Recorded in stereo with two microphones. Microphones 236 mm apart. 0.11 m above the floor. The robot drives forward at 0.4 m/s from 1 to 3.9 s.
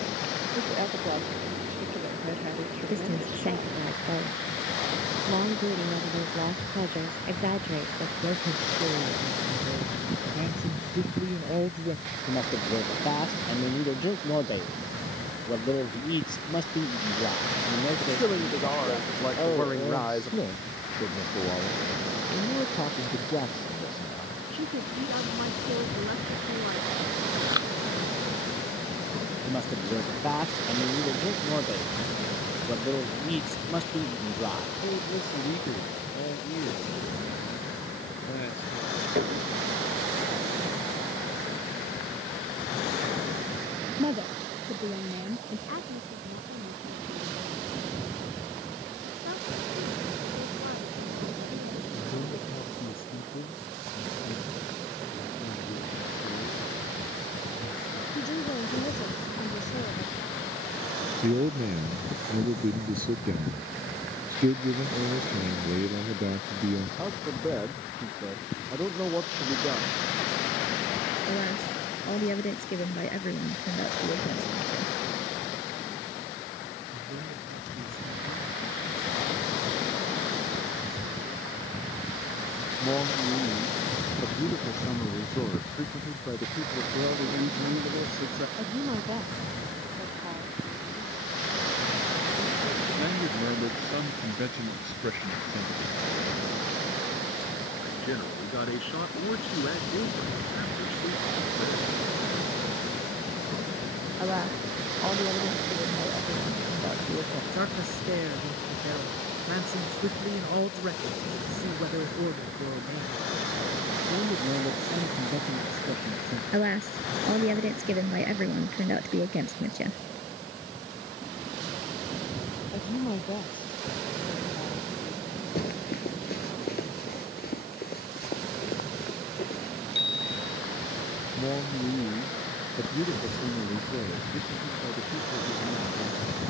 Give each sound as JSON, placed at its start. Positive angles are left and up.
{"t": 0.6, "sound": "a woman speaking", "side_deg": -30}
{"t": 2.9, "sound": "a woman speaking", "side_deg": -35}
{"t": 8.2, "sound": "a man speaking", "side_deg": -35}
{"t": 12.3, "sound": "a man speaking", "side_deg": 20}
{"t": 18.0, "sound": "a man speaking", "side_deg": 10}
{"t": 19.4, "sound": "a man speaking", "side_deg": 20}
{"t": 24.5, "sound": "a woman speaking", "side_deg": -65}
{"t": 27.4, "sound": "chewing", "side_deg": -15}
{"t": 29.5, "sound": "a man speaking", "side_deg": 0}
{"t": 34.8, "sound": "a man speaking", "side_deg": 50}
{"t": 39.1, "sound": "dishes clattering", "side_deg": -45}
{"t": 44.0, "sound": "a woman speaking", "side_deg": -25}
{"t": 45.7, "sound": "a woman speaking", "side_deg": -60}
{"t": 51.9, "sound": "a man speaking", "side_deg": 40}
{"t": 58.1, "sound": "a woman speaking", "side_deg": 30}
{"t": 61.2, "sound": "a man speaking", "side_deg": -40}
{"t": 67.0, "sound": "a man speaking", "side_deg": -5}
{"t": 71.3, "sound": "a woman speaking", "side_deg": 35}
{"t": 76.9, "sound": "a man speaking", "side_deg": -60}
{"t": 82.8, "sound": "a man speaking", "side_deg": 10}
{"t": 86.9, "sound": "a man speaking", "side_deg": -60}
{"t": 88.6, "sound": "a woman speaking", "side_deg": -20}
{"t": 93.0, "sound": "a man speaking", "side_deg": -50}
{"t": 97.8, "sound": "a man speaking", "side_deg": 65}
{"t": 104.2, "sound": "a woman speaking", "side_deg": -15}
{"t": 107.5, "sound": "a man speaking", "side_deg": -60}
{"t": 114.1, "sound": "a man speaking", "side_deg": -45}
{"t": 116.5, "sound": "a woman speaking", "side_deg": -45}
{"t": 122.7, "sound": "a woman speaking", "side_deg": 20}
{"t": 125.5, "sound": "running footsteps", "side_deg": 40}
{"t": 129.9, "sound": "a bicycle bell", "side_deg": -25}
{"t": 131.3, "sound": "a man speaking", "side_deg": 15}